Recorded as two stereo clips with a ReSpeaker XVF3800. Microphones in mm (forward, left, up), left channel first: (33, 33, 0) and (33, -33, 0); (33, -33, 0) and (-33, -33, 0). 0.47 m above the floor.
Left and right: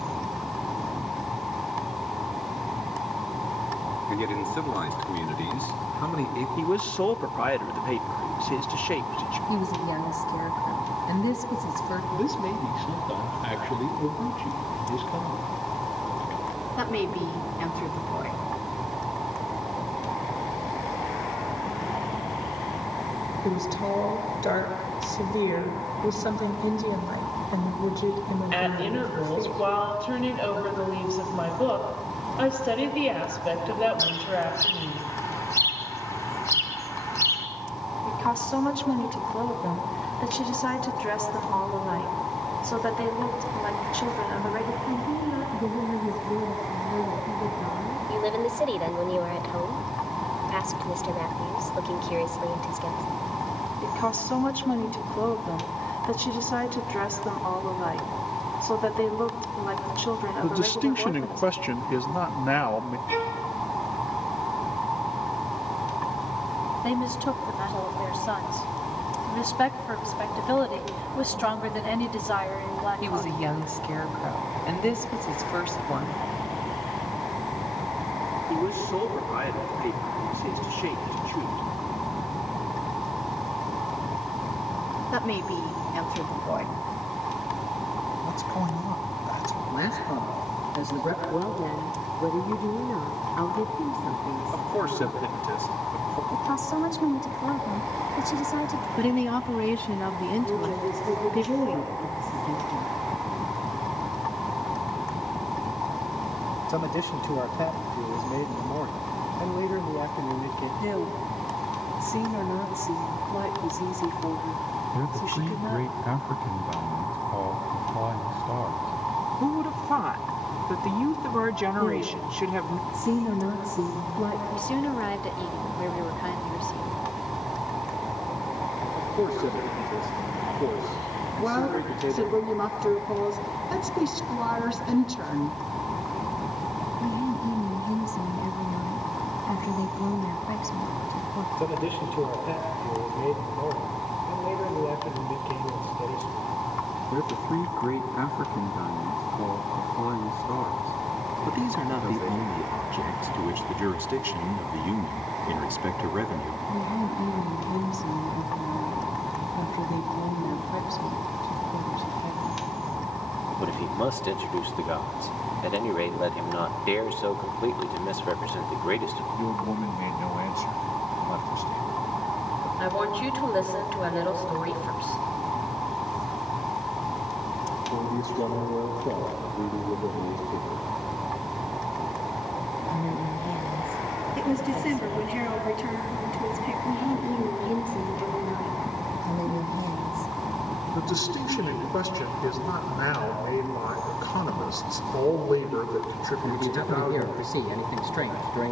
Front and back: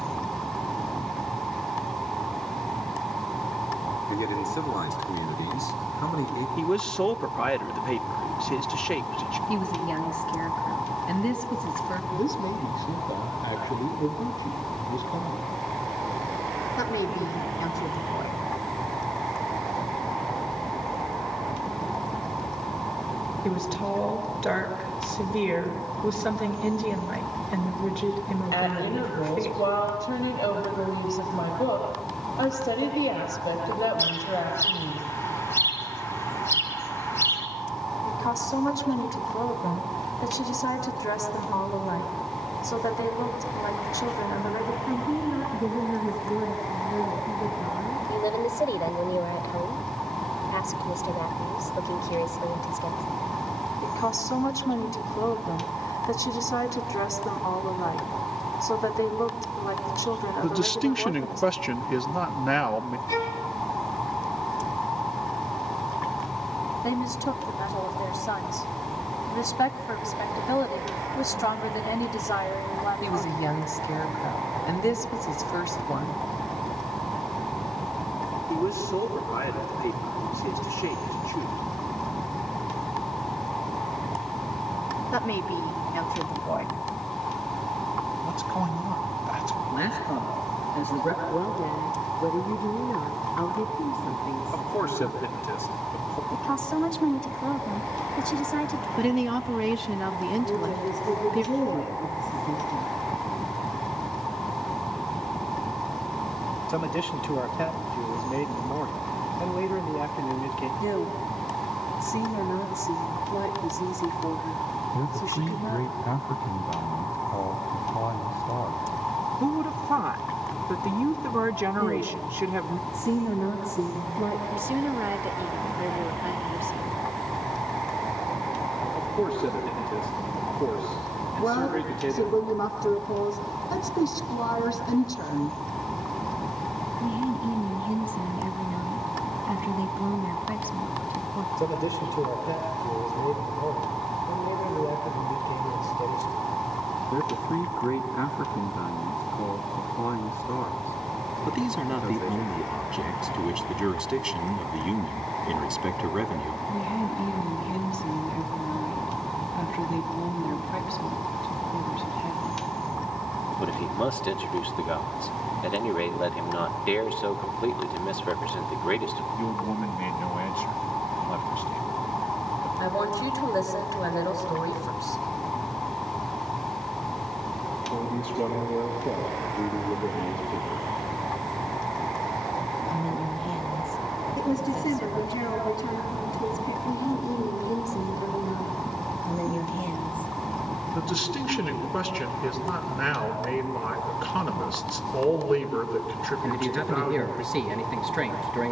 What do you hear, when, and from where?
4.1 s a man speaking: 30° left, 4 m; by 6.5 s 20° left, 5 m
6.6 s a man speaking: 60° left, 0.8 m
9.5 s a woman speaking: 75° left, 5 m
12.1 s a man speaking: 5° left, 9 m
16.8 s a woman speaking: 20° left, 4 m
23.4 s a woman speaking: 85° left, 7.5 m
28.5 s a woman speaking: 15° left, 9.5 m
34.0 s a bird: 45° left, 3.5 m
38.0 s a woman speaking: 15° left, 3.5 m
44.9 s a woman speaking: 95° left, 7.5 m
48.1 s a woman speaking: 5° left, 2.0 m
53.8 s a woman speaking: 25° left, 3.5 m
60.4 s a man speaking: 75° left, 0.8 m
63.1 s a violin: 35° left, 9.5 m
66.8 s a woman speaking: 20° left, 2.5 m
73.0 s a woman speaking: 25° left, 2.5 m
78.5 s a man speaking: 40° left, 5.5 m
85.1 s a woman speaking: 40° left, 2 m
88.2 s a man speaking: 100° left, 3.5 m
89.7 s a man speaking: 60° left, 5.5 m
91.3 s a woman speaking: 50° left, 3.5 m
94.5 s a man speaking: 30° left, 2.5 m
96.3 s a woman speaking: 75° left, 3.5 m
99.0 s a woman speaking: 100° left, 1.1 m
100.4 s a woman speaking: 5° left, 9 m
106.7 s a man speaking: 75° left, 2.5 m
110.8 s a woman speaking: 40° left, 6 m
114.9 s a man speaking: 5° left, 2 m
119.4 s a woman speaking: 165° right, 1.0 m
121.8 s a woman speaking: 40° left, 5.5 m
124.5 s a woman speaking: 150° left, 1.1 m
128.9 s a man speaking: 75° left, 7 m
131.4 s a woman speaking: 5° right, 5 m
137.0 s a woman speaking: 125° left, 2.0 m
141.6 s a man speaking: 25° left, 10 m
147.1 s a man speaking: 50° left, 3.5 m
151.5 s a man speaking: 120° right, 1.3 m
156.7 s a woman speaking: 75° left, 6 m
163.6 s a man speaking: 55° left, 1.7 m
169.3 s a man speaking: 60° left, 2.5 m
172.8 s a woman speaking: 20° left, 6.5 m
177.9 s a man speaking: 80° left, 6.5 m
182.9 s a woman speaking: 80° left, 0.9 m
184.3 s a woman speaking: 10° left, 8.5 m
186.8 s a woman speaking: 20° left, 4.5 m
189.2 s a woman speaking: 65° left, 10 m
190.9 s a man speaking: 85° left, 6.5 m
196.4 s a man speaking: 100° left, 7.5 m